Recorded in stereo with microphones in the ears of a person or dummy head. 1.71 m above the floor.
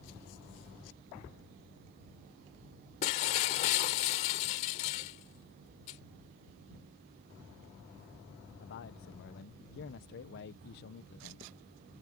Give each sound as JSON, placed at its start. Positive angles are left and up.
{"t": 3.0, "sound": "breaking glass", "side_deg": 35}
{"t": 8.6, "sound": "a man speaking", "side_deg": 60}